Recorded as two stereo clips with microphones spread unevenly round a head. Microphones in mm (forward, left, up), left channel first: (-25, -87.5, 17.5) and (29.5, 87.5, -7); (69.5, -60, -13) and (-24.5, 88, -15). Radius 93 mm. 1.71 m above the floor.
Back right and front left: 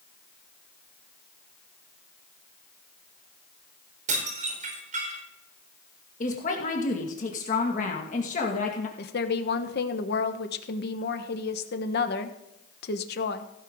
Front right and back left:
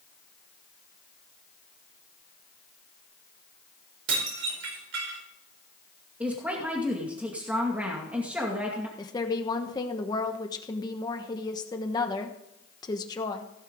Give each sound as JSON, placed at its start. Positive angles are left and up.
{"t": 4.1, "sound": "dishes clattering", "azimuth_deg": 125, "distance_m": 4.5}
{"t": 6.2, "sound": "a woman speaking", "azimuth_deg": -155, "distance_m": 2.5}
{"t": 9.0, "sound": "a woman speaking", "azimuth_deg": -125, "distance_m": 1.2}